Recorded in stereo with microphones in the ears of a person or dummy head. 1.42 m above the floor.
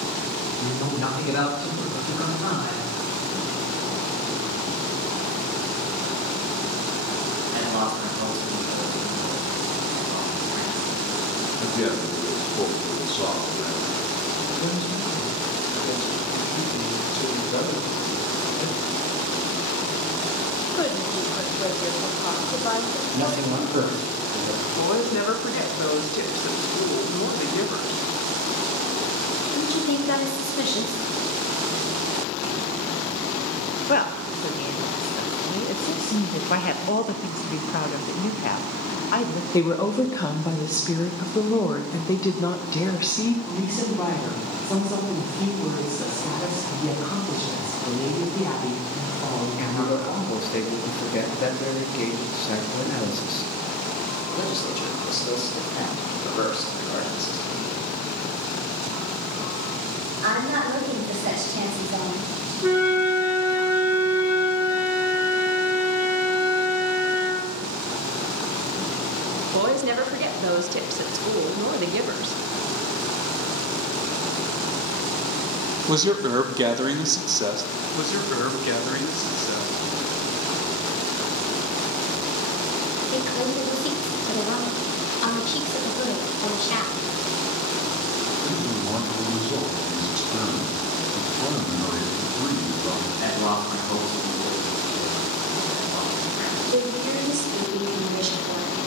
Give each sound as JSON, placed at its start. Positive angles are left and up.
{"t": 0.6, "sound": "a man speaking", "side_deg": 85, "distance_m": 1.5}
{"t": 7.5, "sound": "a man speaking", "side_deg": -85, "distance_m": 4.5}
{"t": 11.6, "sound": "a man speaking", "side_deg": 25, "distance_m": 1.7}
{"t": 14.5, "sound": "a man speaking", "side_deg": 55, "distance_m": 5.5}
{"t": 20.7, "sound": "a woman speaking", "side_deg": 25, "distance_m": 1.3}
{"t": 23.1, "sound": "a man speaking", "side_deg": -50, "distance_m": 1.7}
{"t": 24.8, "sound": "a woman speaking", "side_deg": 80, "distance_m": 1.3}
{"t": 29.6, "sound": "a woman speaking", "side_deg": 65, "distance_m": 1.4}
{"t": 33.9, "sound": "a woman speaking", "side_deg": 45, "distance_m": 0.7}
{"t": 39.5, "sound": "a woman speaking", "side_deg": 20, "distance_m": 0.8}
{"t": 43.5, "sound": "a woman speaking", "side_deg": 15, "distance_m": 2.5}
{"t": 49.6, "sound": "a man speaking", "side_deg": 55, "distance_m": 1.9}
{"t": 54.3, "sound": "a man speaking", "side_deg": 55, "distance_m": 3.0}
{"t": 60.2, "sound": "a woman speaking", "side_deg": -65, "distance_m": 5.5}
{"t": 62.6, "sound": "a flute", "side_deg": -10, "distance_m": 1.7}
{"t": 69.5, "sound": "a woman speaking", "side_deg": -70, "distance_m": 0.9}
{"t": 75.9, "sound": "a man speaking", "side_deg": -25, "distance_m": 0.8}
{"t": 78.0, "sound": "a man speaking", "side_deg": 75, "distance_m": 1.3}
{"t": 83.1, "sound": "a woman speaking", "side_deg": 45, "distance_m": 1.5}
{"t": 88.4, "sound": "a man speaking", "side_deg": -5, "distance_m": 1.5}
{"t": 93.2, "sound": "a man speaking", "side_deg": 85, "distance_m": 4.0}
{"t": 96.7, "sound": "a woman speaking", "side_deg": -70, "distance_m": 3.5}